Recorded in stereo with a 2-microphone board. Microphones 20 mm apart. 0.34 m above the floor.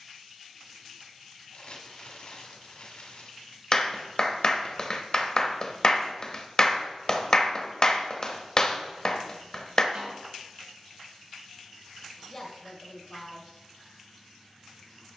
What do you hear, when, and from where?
1.5 s crumpling: 65° left (ahead or behind), 1.8 m
3.7 s a clap: 40° left (ahead or behind), 1.0 m
9.9 s a snare drum: 65° right (ahead or behind), 3 m
12.2 s a woman speaking: 15° left (ahead or behind), 1.8 m